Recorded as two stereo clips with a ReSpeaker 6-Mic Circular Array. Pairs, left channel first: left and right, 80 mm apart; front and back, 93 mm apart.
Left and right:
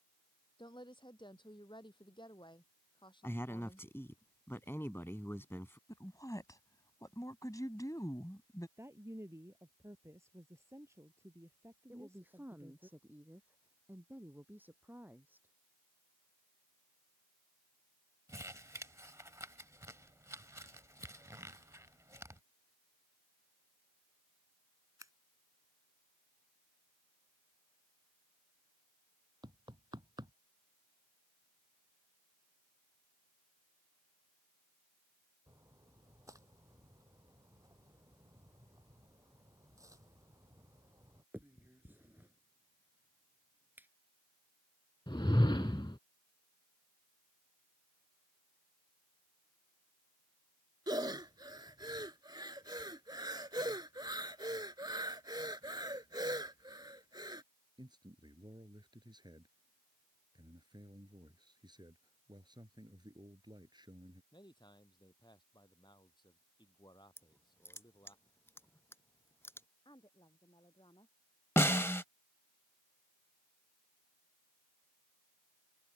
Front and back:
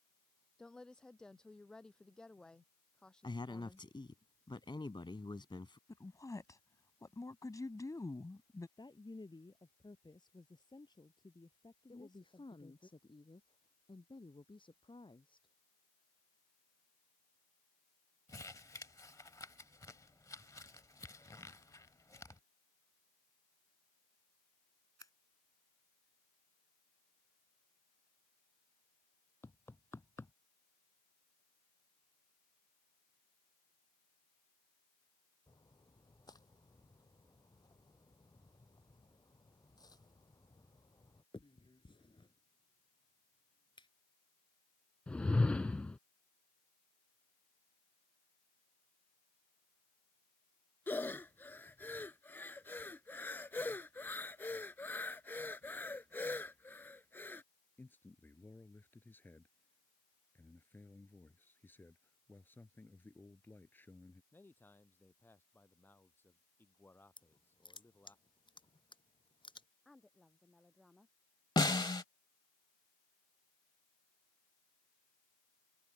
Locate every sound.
0.6 s a woman speaking: 85° left
3.2 s a man speaking: 30° left
5.9 s a woman speaking: 50° left
8.8 s a woman speaking: 35° right
11.9 s a woman speaking: 25° right
18.3 s crumpling: 45° right
25.0 s scissors: 45° right
29.4 s knocking: 60° right
35.5 s a splash: 45° right
41.3 s a finger snap: 25° right
45.1 s a whoosh: 80° left
50.9 s breathing: 65° right
57.8 s a man speaking: 70° right
64.3 s a man speaking: 70° left
67.2 s crushing: 30° left
69.8 s a woman speaking: 90° left
71.6 s a snare drum: 35° left